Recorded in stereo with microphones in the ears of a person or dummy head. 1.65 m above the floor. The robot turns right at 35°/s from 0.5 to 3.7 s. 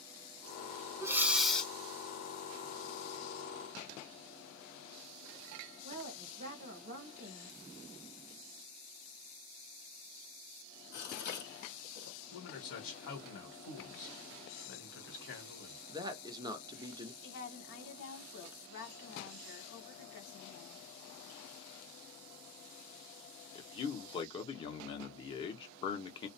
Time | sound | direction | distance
1.0 | breathing | 20° right (ahead or behind) | 0.6 m
5.8 | a woman speaking | 55° right (ahead or behind) | 1.1 m
10.9 | a gasp | 60° left (ahead or behind) | 1.5 m
12.3 | a man speaking | 65° left (ahead or behind) | 1.3 m
15.9 | a woman speaking | 25° right (ahead or behind) | 0.7 m
17.2 | a woman speaking | 60° left (ahead or behind) | 1.3 m
23.6 | a man speaking | 30° left (ahead or behind) | 0.8 m